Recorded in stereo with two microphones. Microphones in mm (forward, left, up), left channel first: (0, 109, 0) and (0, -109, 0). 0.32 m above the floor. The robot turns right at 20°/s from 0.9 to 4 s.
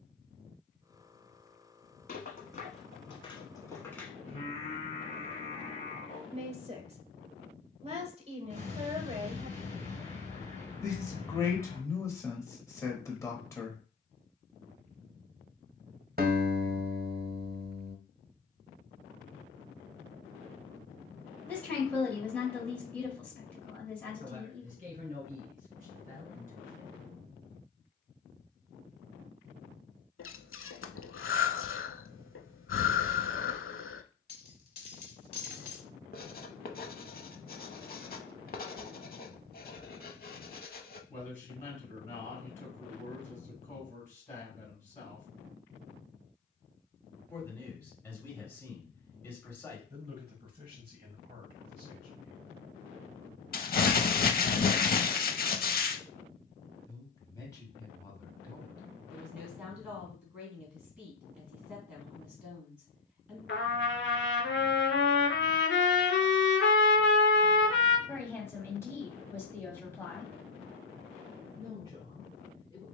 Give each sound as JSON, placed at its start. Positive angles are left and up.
{"t": 2.1, "sound": "a rattle", "side_deg": 45, "distance_m": 0.9}
{"t": 4.3, "sound": "singing", "side_deg": 35, "distance_m": 1.0}
{"t": 6.3, "sound": "a woman speaking", "side_deg": -30, "distance_m": 0.9}
{"t": 8.5, "sound": "an explosion", "side_deg": 10, "distance_m": 3.0}
{"t": 10.8, "sound": "a man speaking", "side_deg": 15, "distance_m": 1.1}
{"t": 16.2, "sound": "a guitar", "side_deg": -45, "distance_m": 0.8}
{"t": 21.5, "sound": "a woman speaking", "side_deg": 5, "distance_m": 1.5}
{"t": 24.2, "sound": "a man speaking", "side_deg": -35, "distance_m": 1.2}
{"t": 30.2, "sound": "breathing", "side_deg": 70, "distance_m": 0.5}
{"t": 34.3, "sound": "a dropped coin", "side_deg": 45, "distance_m": 1.2}
{"t": 36.1, "sound": "writing", "side_deg": 45, "distance_m": 0.5}
{"t": 41.1, "sound": "a man speaking", "side_deg": 10, "distance_m": 2.5}
{"t": 47.3, "sound": "a man speaking", "side_deg": 10, "distance_m": 1.9}
{"t": 49.9, "sound": "a man speaking", "side_deg": -25, "distance_m": 1.3}
{"t": 53.5, "sound": "crumpling", "side_deg": 45, "distance_m": 0.5}
{"t": 56.9, "sound": "a man speaking", "side_deg": 15, "distance_m": 1.7}
{"t": 59.1, "sound": "a woman speaking", "side_deg": -5, "distance_m": 2.5}
{"t": 63.5, "sound": "a trumpet", "side_deg": 60, "distance_m": 0.9}
{"t": 68.1, "sound": "a woman speaking", "side_deg": 10, "distance_m": 1.7}
{"t": 71.6, "sound": "a woman speaking", "side_deg": 20, "distance_m": 3.0}